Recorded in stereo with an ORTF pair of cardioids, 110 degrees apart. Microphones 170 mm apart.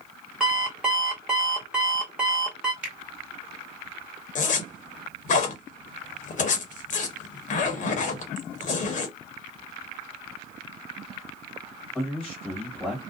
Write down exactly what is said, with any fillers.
Under the stream, black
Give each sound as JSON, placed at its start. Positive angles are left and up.
{"t": 0.4, "sound": "an alarm clock", "azimuth_deg": -5, "distance_m": 1.2}
{"t": 2.8, "sound": "a finger snap", "azimuth_deg": -10, "distance_m": 1.2}
{"t": 4.3, "sound": "a zipper", "azimuth_deg": 50, "distance_m": 1.0}
{"t": 11.9, "sound": "a man speaking", "azimuth_deg": 5, "distance_m": 1.4}